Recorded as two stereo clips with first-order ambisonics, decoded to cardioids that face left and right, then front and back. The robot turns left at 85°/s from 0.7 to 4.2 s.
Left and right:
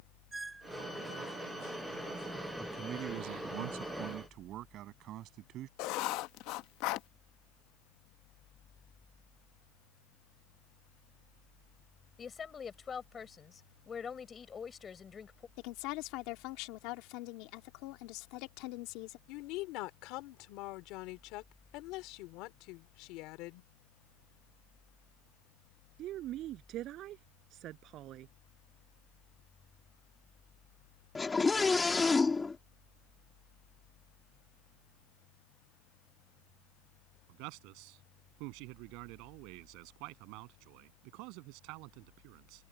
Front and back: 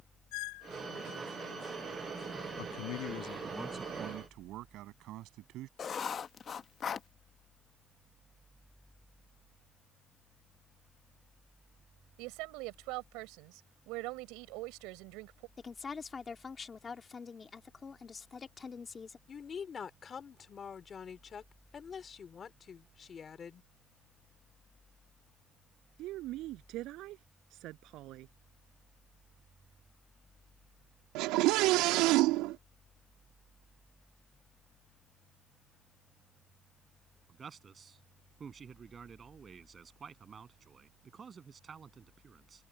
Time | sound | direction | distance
0.3 | a squeak | 10° right | ?
2.6 | a man speaking | straight ahead | ?
5.8 | writing | 65° left | ?
12.2 | a woman speaking | 155° left | ?
15.6 | a woman speaking | 75° left | ?
19.3 | a woman speaking | 70° left | ?
26.0 | a woman speaking | 140° right | ?
31.1 | a scream | 165° left | ?
37.3 | a man speaking | 110° right | ?